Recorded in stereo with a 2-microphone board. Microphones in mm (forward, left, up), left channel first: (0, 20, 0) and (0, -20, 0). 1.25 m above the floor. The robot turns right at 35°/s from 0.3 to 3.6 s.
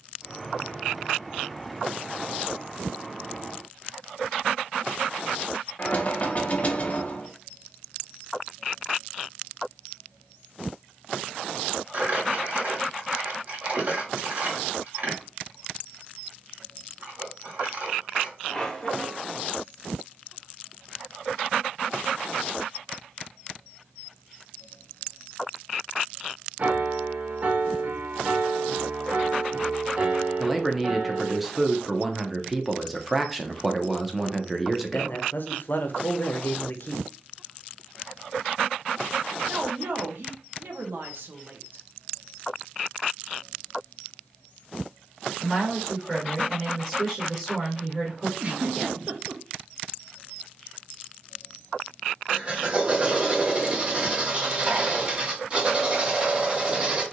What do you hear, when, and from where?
5.8 s knocking: 35° left (ahead or behind), 0.6 m
11.9 s crumpling: 50° right (ahead or behind), 1.6 m
18.5 s a squeak: 15° left (ahead or behind), 0.9 m
26.6 s a piano: 35° right (ahead or behind), 0.7 m
30.4 s a man speaking: 5° right (ahead or behind), 0.6 m
34.9 s a man speaking: 55° left (ahead or behind), 0.6 m
39.5 s a woman speaking: 65° right (ahead or behind), 0.9 m
45.4 s a woman speaking: centre (ahead or behind), 1.1 m
48.4 s a giggle: 35° right (ahead or behind), 0.6 m
52.3 s a drill: 30° right (ahead or behind), 1.2 m